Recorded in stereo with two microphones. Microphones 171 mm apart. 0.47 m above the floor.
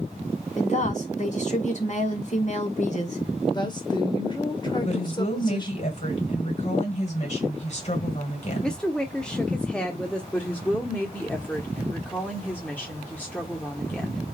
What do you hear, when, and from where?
0.6 s a woman speaking: 50° left (ahead or behind), 1.7 m
3.5 s a woman speaking: 25° left (ahead or behind), 1.1 m
4.8 s a woman speaking: 45° left (ahead or behind), 2.0 m
8.6 s a woman speaking: 5° left (ahead or behind), 0.7 m
10.3 s a woman speaking: 10° left (ahead or behind), 1.0 m